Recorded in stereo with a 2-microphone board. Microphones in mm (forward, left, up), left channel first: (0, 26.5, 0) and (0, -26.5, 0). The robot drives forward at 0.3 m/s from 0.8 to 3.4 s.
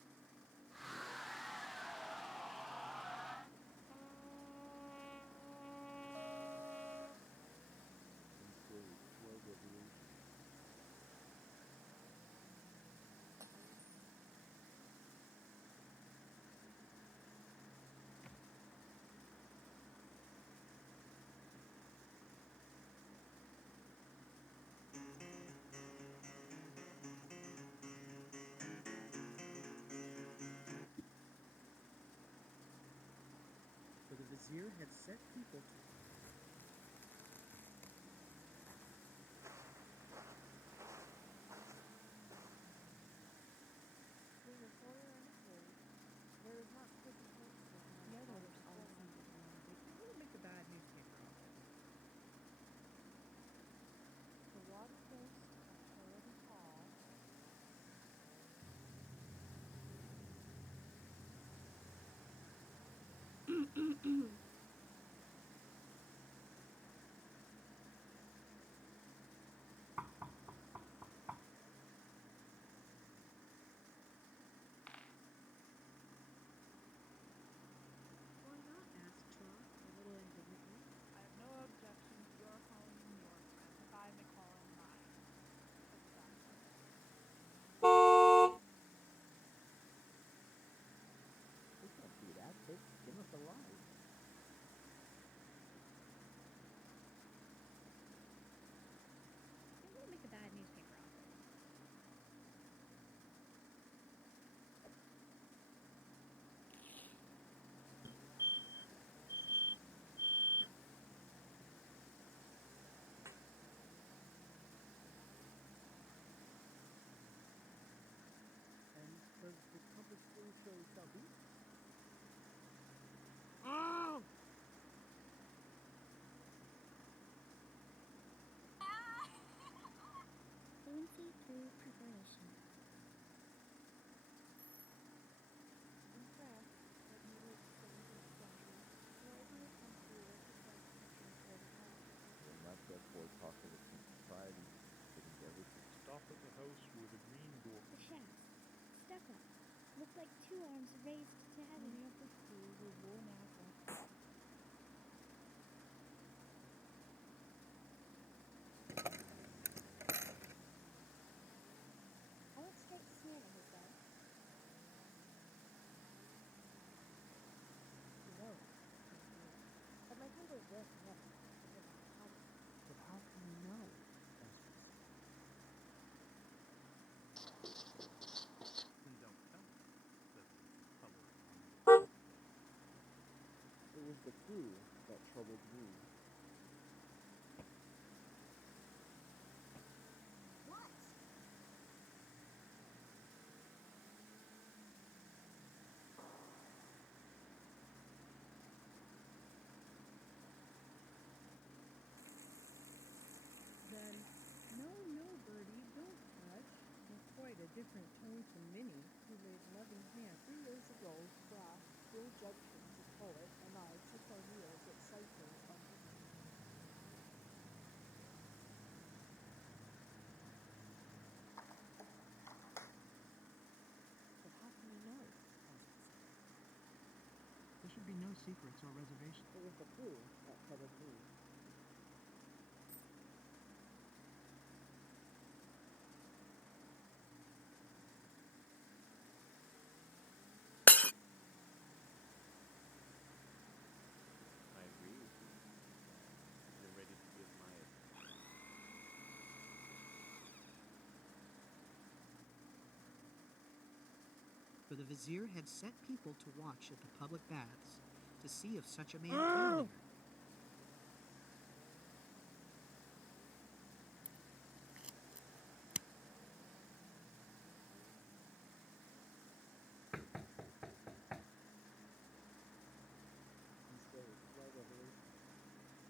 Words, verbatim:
For the vizier had set people to There was water on the floor. There was not taking place. The other ones all something wrong. They want to make a bad newspaper off it. The water ghost of Clarity Hall. Give us a light. It will make a bad newspaper off it. And does the compass still show southeast? Oh! Fluency through preparation. Impressed that you would spend this century, wherever you come through with the best and let that boy talk to the society, getting everything. Stop at the house with a green door. The shafts. Stuck up. Looked like two arms raised to heaven. Many of the crew were worn out. I went straight to Smyrna, he said. No, but my temper is worse than ever. But how can you know? It was the crew that troubled me. What? Then, no, no, Birdie, don't touch. In quite a different tone from Minnie, who laid loving hands. Three years ago, Brass, Bill Judkins, a poet, and I took our meals at Cypher's on the But how can we know? There should be no secrets or reservations. It was the crew that troubled me. For the vizier had set people to watch at the public baths to see if such a man oh! came there.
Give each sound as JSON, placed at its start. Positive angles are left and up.
{"t": 3.9, "sound": "a trumpet", "side_deg": 15}
{"t": 6.2, "sound": "an alarm", "side_deg": -45}
{"t": 8.4, "sound": "a man speaking", "side_deg": -70}
{"t": 13.4, "sound": "cutlery clinking", "side_deg": -75}
{"t": 18.2, "sound": "a thud", "side_deg": 15}
{"t": 24.9, "sound": "a guitar", "side_deg": 15}
{"t": 31.0, "sound": "a whoosh", "side_deg": 25}
{"t": 34.1, "sound": "a man speaking", "side_deg": -60}
{"t": 35.9, "sound": "a crack", "side_deg": 40}
{"t": 39.3, "sound": "footsteps", "side_deg": -65}
{"t": 44.3, "sound": "a woman speaking", "side_deg": 40}
{"t": 48.1, "sound": "a woman speaking", "side_deg": 10}
{"t": 49.9, "sound": "a woman speaking", "side_deg": -60}
{"t": 54.5, "sound": "a woman speaking", "side_deg": -65}
{"t": 58.6, "sound": "footsteps", "side_deg": -65}
{"t": 63.5, "sound": "throat clearing", "side_deg": -45}
{"t": 70.0, "sound": "knocking", "side_deg": -35}
{"t": 74.9, "sound": "a dropped coin", "side_deg": 25}
{"t": 78.4, "sound": "a woman speaking", "side_deg": 10}
{"t": 81.1, "sound": "a woman speaking", "side_deg": 15}
{"t": 87.8, "sound": "a car horn", "side_deg": -5}
{"t": 91.8, "sound": "a man speaking", "side_deg": 45}
{"t": 99.8, "sound": "a woman speaking", "side_deg": -15}
{"t": 104.8, "sound": "a whoosh", "side_deg": 50}
{"t": 106.7, "sound": "tape being pulled", "side_deg": 35}
{"t": 108.0, "sound": "a fire alarm", "side_deg": -55}
{"t": 113.2, "sound": "dripping", "side_deg": -70}
{"t": 118.9, "sound": "a man speaking", "side_deg": -80}
{"t": 123.6, "sound": "a scream", "side_deg": 35}
{"t": 128.8, "sound": "laughter", "side_deg": -5}
{"t": 130.9, "sound": "a woman speaking", "side_deg": 30}
{"t": 134.6, "sound": "a doorbell", "side_deg": 35}
{"t": 136.1, "sound": "a woman speaking", "side_deg": -35}
{"t": 142.4, "sound": "a man speaking", "side_deg": -75}
{"t": 145.9, "sound": "a man speaking", "side_deg": 0}
{"t": 147.9, "sound": "a woman speaking", "side_deg": -25}
{"t": 151.8, "sound": "a woman speaking", "side_deg": 5}
{"t": 153.9, "sound": "a clap", "side_deg": 55}
{"t": 158.9, "sound": "a dropped coin", "side_deg": -65}
{"t": 162.6, "sound": "a woman speaking", "side_deg": 70}
{"t": 168.2, "sound": "a woman speaking", "side_deg": 35}
{"t": 172.9, "sound": "a man speaking", "side_deg": 45}
{"t": 177.4, "sound": "writing", "side_deg": 15}
{"t": 179.0, "sound": "a man speaking", "side_deg": 45}
{"t": 181.9, "sound": "a car horn", "side_deg": 55}
{"t": 183.9, "sound": "a man speaking", "side_deg": 60}
{"t": 187.6, "sound": "a drawer", "side_deg": 40}
{"t": 190.6, "sound": "a woman speaking", "side_deg": 75}
{"t": 196.2, "sound": "an explosion", "side_deg": 85}
{"t": 202.2, "sound": "a running tap", "side_deg": -80}
{"t": 203.8, "sound": "a woman speaking", "side_deg": 50}
{"t": 210.5, "sound": "a woman speaking", "side_deg": 65}
{"t": 216.1, "sound": "footsteps", "side_deg": -25}
{"t": 221.6, "sound": "a squeak", "side_deg": 55}
{"t": 224.4, "sound": "a man speaking", "side_deg": -45}
{"t": 227.8, "sound": "a man speaking", "side_deg": 20}
{"t": 229.5, "sound": "a man speaking", "side_deg": -70}
{"t": 232.9, "sound": "a dropped coin", "side_deg": -75}
{"t": 240.9, "sound": "breaking glass", "side_deg": 35}
{"t": 244.7, "sound": "a man speaking", "side_deg": 10}
{"t": 248.1, "sound": "a blender", "side_deg": 35}
{"t": 254.9, "sound": "a man speaking", "side_deg": 0}
{"t": 259.3, "sound": "a scream", "side_deg": -55}
{"t": 264.2, "sound": "scissors", "side_deg": -20}
{"t": 270.1, "sound": "knocking", "side_deg": 5}
{"t": 273.9, "sound": "a man speaking", "side_deg": 75}